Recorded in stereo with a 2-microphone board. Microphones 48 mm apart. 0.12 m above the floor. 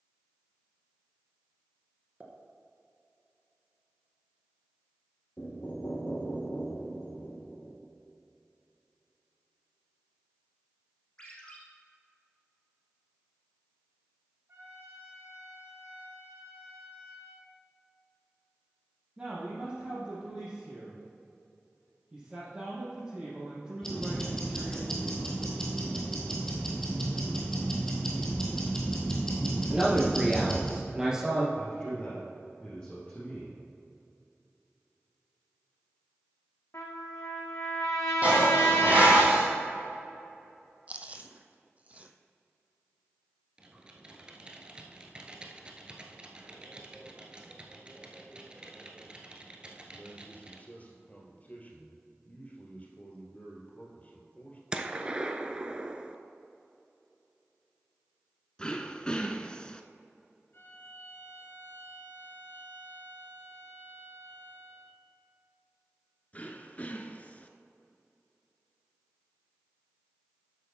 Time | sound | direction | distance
2.2 | a pop | 30° right (ahead or behind) | 1.8 m
5.4 | knocking | 60° left (ahead or behind) | 2.5 m
11.2 | a ringtone | 20° left (ahead or behind) | 2 m
14.5 | a trumpet | 65° right (ahead or behind) | 3 m
19.2 | a man speaking | 25° right (ahead or behind) | 3.5 m
23.8 | ticking | 10° left (ahead or behind) | 2 m
29.7 | a man speaking | 15° right (ahead or behind) | 2.5 m
31.6 | a man speaking | 20° left (ahead or behind) | 3 m
36.7 | a trumpet | 80° left | 1.9 m
38.2 | dishes clattering | 30° right (ahead or behind) | 3 m
40.9 | chewing | 30° right (ahead or behind) | 0.7 m
43.6 | typing on a keyboard | 20° right (ahead or behind) | 1.1 m
49.9 | a man speaking | 35° left (ahead or behind) | 2.5 m
54.7 | a gunshot | 20° right (ahead or behind) | 0.6 m
58.6 | throat clearing | 20° left (ahead or behind) | 0.5 m
60.5 | a violin | 55° left (ahead or behind) | 1.4 m
66.3 | throat clearing | 35° left (ahead or behind) | 0.7 m